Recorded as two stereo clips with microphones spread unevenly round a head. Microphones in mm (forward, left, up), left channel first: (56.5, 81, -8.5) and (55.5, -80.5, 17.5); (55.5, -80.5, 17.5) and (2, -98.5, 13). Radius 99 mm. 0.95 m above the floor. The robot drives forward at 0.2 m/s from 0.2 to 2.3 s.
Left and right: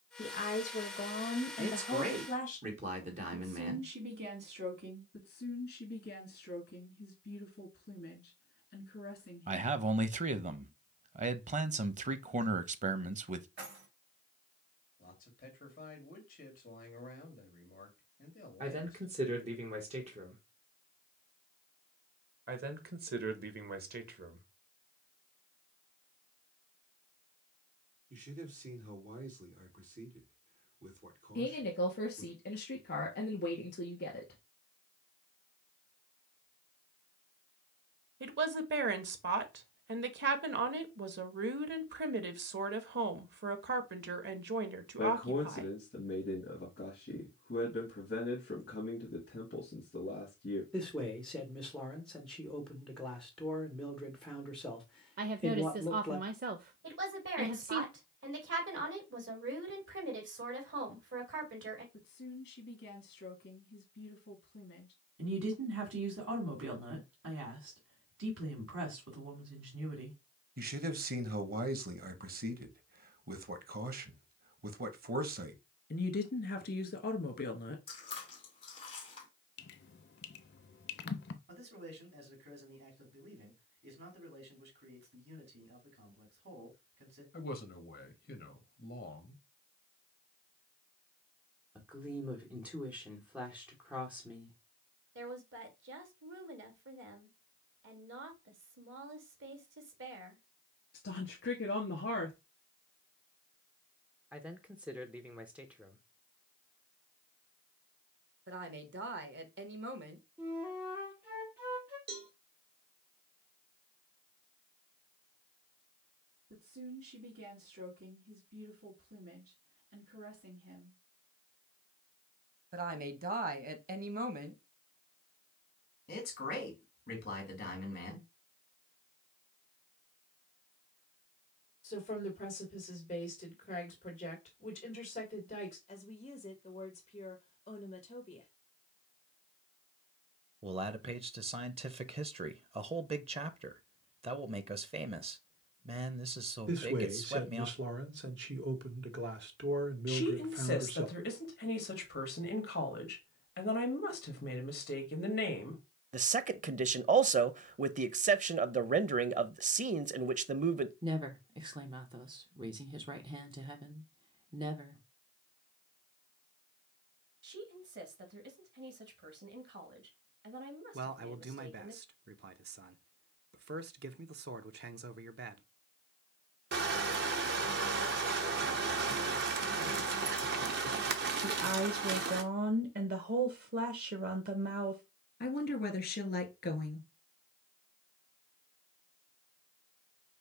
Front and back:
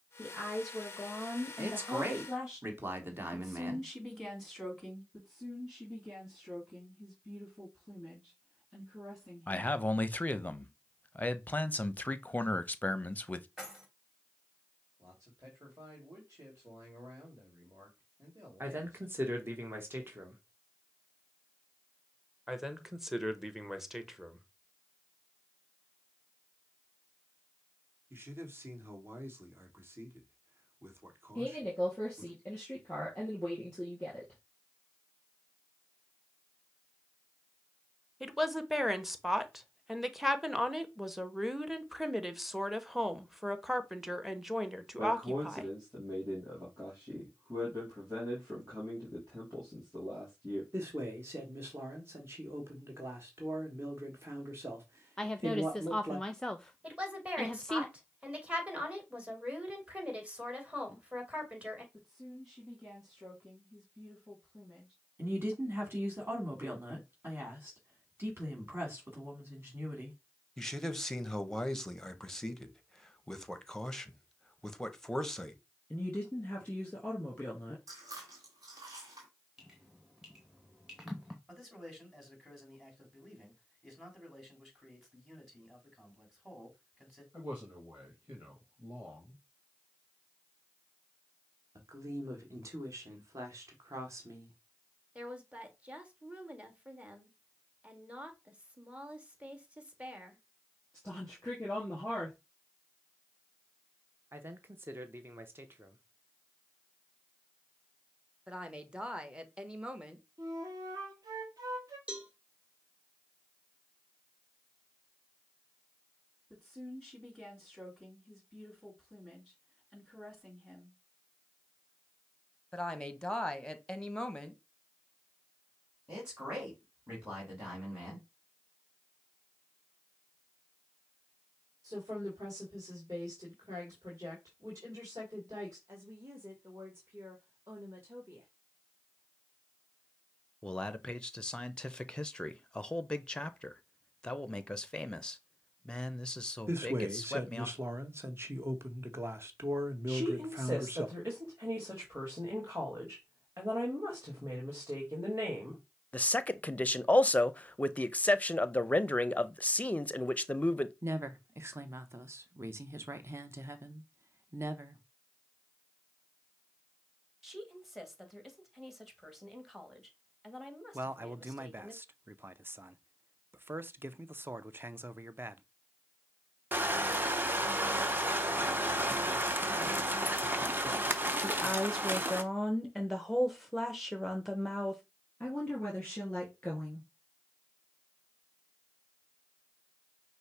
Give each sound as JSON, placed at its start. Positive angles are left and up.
{"t": 0.2, "sound": "a woman speaking", "azimuth_deg": 100, "distance_m": 1.3}
{"t": 1.6, "sound": "a man speaking", "azimuth_deg": -130, "distance_m": 1.2}
{"t": 3.3, "sound": "a woman speaking", "azimuth_deg": -70, "distance_m": 2.5}
{"t": 5.1, "sound": "a woman speaking", "azimuth_deg": 110, "distance_m": 2.5}
{"t": 9.5, "sound": "a man speaking", "azimuth_deg": -45, "distance_m": 0.6}
{"t": 13.6, "sound": "keys jangling", "azimuth_deg": -80, "distance_m": 2.5}
{"t": 15.0, "sound": "a man speaking", "azimuth_deg": 135, "distance_m": 1.7}
{"t": 18.6, "sound": "a man speaking", "azimuth_deg": -140, "distance_m": 0.9}
{"t": 22.5, "sound": "a man speaking", "azimuth_deg": -80, "distance_m": 1.0}
{"t": 28.1, "sound": "a man speaking", "azimuth_deg": -140, "distance_m": 1.2}
{"t": 31.4, "sound": "a woman speaking", "azimuth_deg": 100, "distance_m": 1.5}
{"t": 38.2, "sound": "a woman speaking", "azimuth_deg": -75, "distance_m": 0.9}
{"t": 45.0, "sound": "a man speaking", "azimuth_deg": 120, "distance_m": 1.6}
{"t": 50.7, "sound": "a man speaking", "azimuth_deg": 170, "distance_m": 1.3}
{"t": 55.2, "sound": "a woman speaking", "azimuth_deg": -60, "distance_m": 0.5}
{"t": 56.8, "sound": "a woman speaking", "azimuth_deg": -90, "distance_m": 2.5}
{"t": 61.9, "sound": "a woman speaking", "azimuth_deg": 110, "distance_m": 1.5}
{"t": 65.2, "sound": "a woman speaking", "azimuth_deg": -110, "distance_m": 2.0}
{"t": 70.6, "sound": "a man speaking", "azimuth_deg": -65, "distance_m": 1.0}
{"t": 75.9, "sound": "a woman speaking", "azimuth_deg": 95, "distance_m": 1.3}
{"t": 77.9, "sound": "chewing", "azimuth_deg": 155, "distance_m": 1.1}
{"t": 79.6, "sound": "dripping", "azimuth_deg": 110, "distance_m": 0.5}
{"t": 81.5, "sound": "a man speaking", "azimuth_deg": -75, "distance_m": 3.0}
{"t": 87.3, "sound": "a man speaking", "azimuth_deg": 125, "distance_m": 1.2}
{"t": 91.8, "sound": "a woman speaking", "azimuth_deg": -175, "distance_m": 1.2}
{"t": 95.2, "sound": "a woman speaking", "azimuth_deg": -95, "distance_m": 1.6}
{"t": 100.9, "sound": "a woman speaking", "azimuth_deg": 95, "distance_m": 1.3}
{"t": 104.3, "sound": "a man speaking", "azimuth_deg": 180, "distance_m": 0.6}
{"t": 108.5, "sound": "a woman speaking", "azimuth_deg": -90, "distance_m": 1.1}
{"t": 110.4, "sound": "a flute", "azimuth_deg": -175, "distance_m": 1.0}
{"t": 112.1, "sound": "a cowbell", "azimuth_deg": -90, "distance_m": 1.4}
{"t": 116.5, "sound": "a woman speaking", "azimuth_deg": -70, "distance_m": 2.5}
{"t": 122.7, "sound": "a woman speaking", "azimuth_deg": -60, "distance_m": 1.0}
{"t": 126.1, "sound": "a man speaking", "azimuth_deg": 120, "distance_m": 2.0}
{"t": 131.8, "sound": "a woman speaking", "azimuth_deg": 145, "distance_m": 1.8}
{"t": 135.9, "sound": "a woman speaking", "azimuth_deg": 140, "distance_m": 1.1}
{"t": 140.6, "sound": "a man speaking", "azimuth_deg": -50, "distance_m": 0.5}
{"t": 146.7, "sound": "a man speaking", "azimuth_deg": -120, "distance_m": 0.9}
{"t": 150.1, "sound": "a woman speaking", "azimuth_deg": 125, "distance_m": 1.4}
{"t": 156.1, "sound": "a man speaking", "azimuth_deg": -45, "distance_m": 0.6}
{"t": 161.0, "sound": "a woman speaking", "azimuth_deg": -155, "distance_m": 0.6}
{"t": 167.4, "sound": "a woman speaking", "azimuth_deg": -75, "distance_m": 1.6}
{"t": 170.9, "sound": "a man speaking", "azimuth_deg": -120, "distance_m": 0.5}
{"t": 176.7, "sound": "crushing", "azimuth_deg": -105, "distance_m": 0.7}
{"t": 181.4, "sound": "a woman speaking", "azimuth_deg": -75, "distance_m": 0.8}
{"t": 185.4, "sound": "a woman speaking", "azimuth_deg": 100, "distance_m": 1.5}